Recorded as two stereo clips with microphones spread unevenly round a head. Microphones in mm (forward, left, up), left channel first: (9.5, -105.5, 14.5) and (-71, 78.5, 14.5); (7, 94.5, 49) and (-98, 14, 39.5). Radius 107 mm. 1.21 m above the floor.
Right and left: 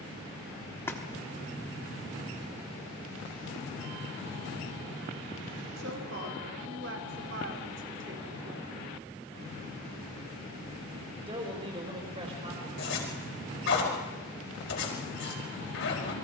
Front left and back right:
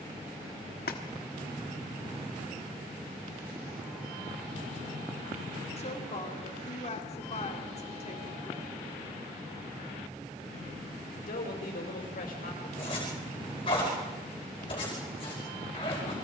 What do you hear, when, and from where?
0.9 s a splash: 15° left, 1.4 m
5.8 s a woman speaking: 75° left, 4.5 m
11.2 s a man speaking: 50° left, 5.5 m
12.8 s a zipper: 30° right, 5 m